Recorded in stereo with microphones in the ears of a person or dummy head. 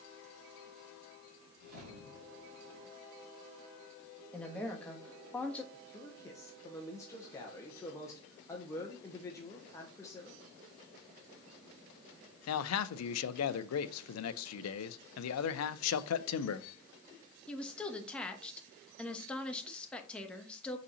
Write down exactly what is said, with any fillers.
In America, farms are Through a kiss from a minstrel's gallery to a most unworthy individual, Aunt Priscilla? Now half of you shall gather grapes for the next few days, and the other half shall cut timber. He was still detached, an astonished spectator, still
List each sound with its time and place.
1.6 s a whoosh: 55° right (ahead or behind), 3 m
4.3 s a woman speaking: 10° left (ahead or behind), 1.3 m
5.7 s a man speaking: 15° left (ahead or behind), 0.9 m
12.5 s a man speaking: 80° left, 0.5 m
17.5 s a woman speaking: 5° left (ahead or behind), 1.0 m